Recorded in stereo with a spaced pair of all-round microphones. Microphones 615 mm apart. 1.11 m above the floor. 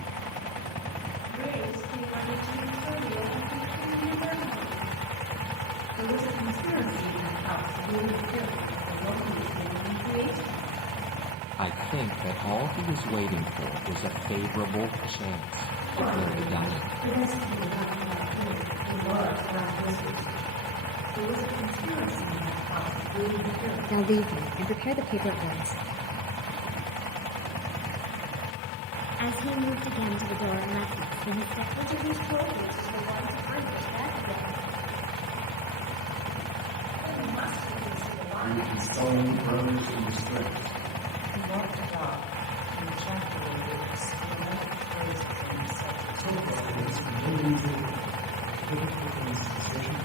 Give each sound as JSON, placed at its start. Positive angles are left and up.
{"t": 1.2, "sound": "a woman speaking", "side_deg": 0, "distance_m": 7.0}
{"t": 6.0, "sound": "a woman speaking", "side_deg": 60, "distance_m": 2.0}
{"t": 11.6, "sound": "a man speaking", "side_deg": 10, "distance_m": 0.6}
{"t": 15.8, "sound": "a woman speaking", "side_deg": -85, "distance_m": 7.0}
{"t": 21.1, "sound": "a woman speaking", "side_deg": 15, "distance_m": 4.5}
{"t": 23.9, "sound": "a woman speaking", "side_deg": 15, "distance_m": 0.6}
{"t": 29.2, "sound": "a woman speaking", "side_deg": 20, "distance_m": 0.7}
{"t": 31.8, "sound": "a woman speaking", "side_deg": 40, "distance_m": 2.5}
{"t": 37.0, "sound": "a woman speaking", "side_deg": -75, "distance_m": 6.0}
{"t": 38.4, "sound": "a man speaking", "side_deg": -60, "distance_m": 7.0}
{"t": 41.3, "sound": "a woman speaking", "side_deg": 75, "distance_m": 2.5}
{"t": 46.0, "sound": "a man speaking", "side_deg": -25, "distance_m": 4.5}